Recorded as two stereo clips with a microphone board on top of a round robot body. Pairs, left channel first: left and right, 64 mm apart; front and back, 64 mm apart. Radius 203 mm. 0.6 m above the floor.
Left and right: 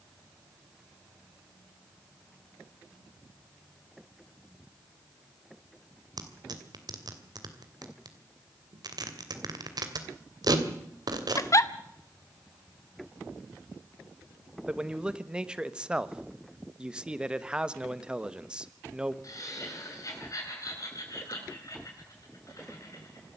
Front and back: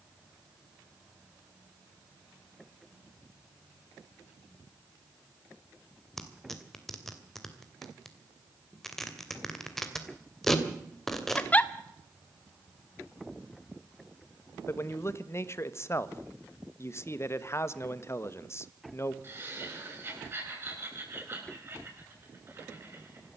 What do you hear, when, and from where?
6.2 s tearing paper: 85° right, 2.5 m
11.4 s a giggle: 65° left, 1.4 m
14.7 s a man speaking: 20° right, 1.6 m
19.2 s laughter: 125° left, 9.5 m